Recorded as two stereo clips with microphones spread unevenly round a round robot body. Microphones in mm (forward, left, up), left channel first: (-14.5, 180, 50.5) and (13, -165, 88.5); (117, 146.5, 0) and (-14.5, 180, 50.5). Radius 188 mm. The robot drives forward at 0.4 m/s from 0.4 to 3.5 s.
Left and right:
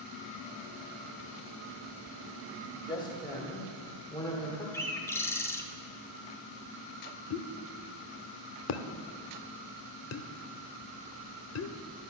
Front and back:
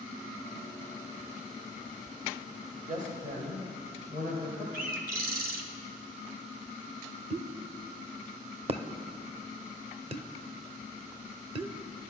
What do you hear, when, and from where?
2.9 s a man speaking: 155° left, 1.4 m; by 4.6 s 160° left, 1.6 m
4.7 s a bird: 170° left, 0.6 m
7.3 s a pop: 100° left, 0.6 m